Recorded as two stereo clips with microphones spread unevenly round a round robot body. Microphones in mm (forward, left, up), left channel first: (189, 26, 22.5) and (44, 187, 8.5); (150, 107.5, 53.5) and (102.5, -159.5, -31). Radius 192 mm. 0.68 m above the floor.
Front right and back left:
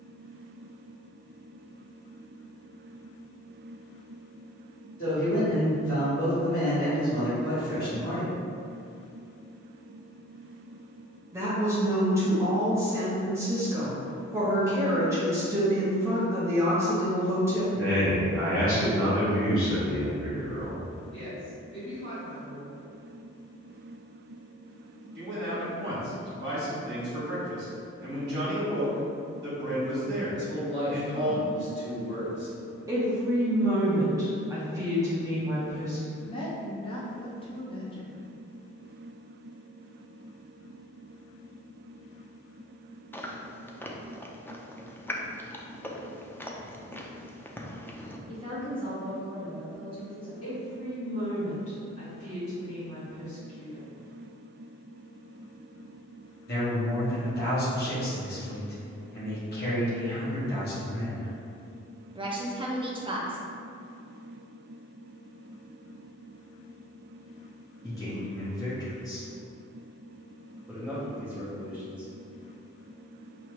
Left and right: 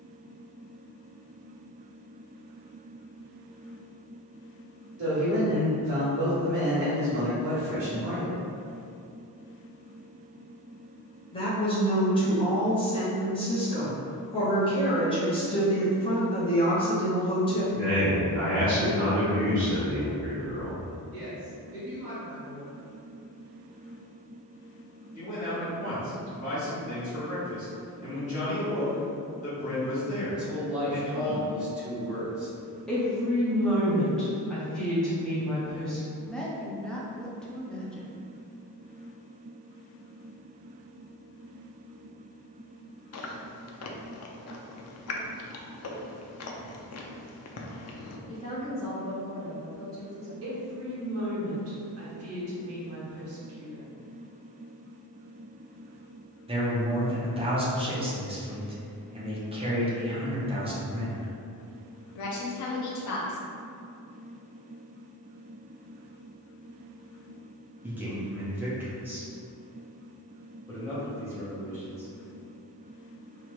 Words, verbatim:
So he went and found both the man and his mother quite fresh and hearty. That was known to all San Francisco, for her carriage had stood in front of the Occidental Hotel. "Nay, I ask it not of you," said the angry girl. "Yes, if you like, my lord." He went out at once to buy some things for breakfast, and when Johnny awoke, the bread was there. To a wife all is two words. Every moment I feared to leave my post. Men know not what to imagine. He found Gonzalo Cordova filled to his lips. Every moment I feared to leave my persecutor. There were more than a thousand ships in this fleet, and they carried a hundred thousand men. Directions come in each box. He gained many victories. But enough of these revolutions.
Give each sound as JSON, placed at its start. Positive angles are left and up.
{"t": 5.0, "sound": "a man speaking", "azimuth_deg": -100, "distance_m": 1.7}
{"t": 11.3, "sound": "a woman speaking", "azimuth_deg": 170, "distance_m": 0.9}
{"t": 17.7, "sound": "a man speaking", "azimuth_deg": -145, "distance_m": 1.1}
{"t": 21.1, "sound": "a woman speaking", "azimuth_deg": -100, "distance_m": 2.0}
{"t": 25.1, "sound": "a man speaking", "azimuth_deg": 155, "distance_m": 1.3}
{"t": 30.4, "sound": "a man speaking", "azimuth_deg": -25, "distance_m": 1.5}
{"t": 32.9, "sound": "a woman speaking", "azimuth_deg": -170, "distance_m": 0.5}
{"t": 36.2, "sound": "a woman speaking", "azimuth_deg": -60, "distance_m": 0.5}
{"t": 43.1, "sound": "chewing", "azimuth_deg": 35, "distance_m": 0.6}
{"t": 48.3, "sound": "a woman speaking", "azimuth_deg": 165, "distance_m": 0.9}
{"t": 50.4, "sound": "a woman speaking", "azimuth_deg": -85, "distance_m": 1.5}
{"t": 56.5, "sound": "a man speaking", "azimuth_deg": -70, "distance_m": 0.9}
{"t": 62.1, "sound": "a woman speaking", "azimuth_deg": 75, "distance_m": 0.6}
{"t": 67.8, "sound": "a man speaking", "azimuth_deg": -110, "distance_m": 0.7}
{"t": 70.7, "sound": "a man speaking", "azimuth_deg": -165, "distance_m": 0.8}